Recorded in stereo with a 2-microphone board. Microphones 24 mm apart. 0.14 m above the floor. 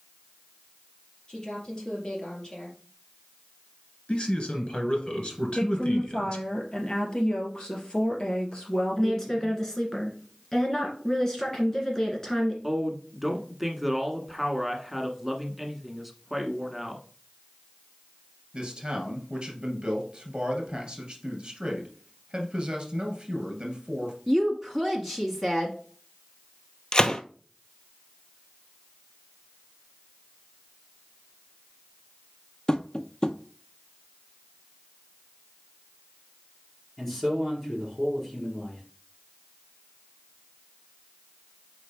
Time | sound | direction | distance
1.3 | a woman speaking | 30° left (ahead or behind) | 3.5 m
4.1 | a man speaking | 50° left (ahead or behind) | 2 m
5.5 | a woman speaking | 40° left (ahead or behind) | 2.5 m
9.0 | a woman speaking | 25° left (ahead or behind) | 1.5 m
12.6 | a man speaking | 5° right (ahead or behind) | 1.2 m
18.5 | a man speaking | 35° right (ahead or behind) | 2.5 m
24.3 | a woman speaking | 5° right (ahead or behind) | 1.2 m
26.9 | a gunshot | 30° left (ahead or behind) | 0.5 m
32.7 | tapping | 30° left (ahead or behind) | 0.6 m
37.0 | a man speaking | 15° left (ahead or behind) | 3.5 m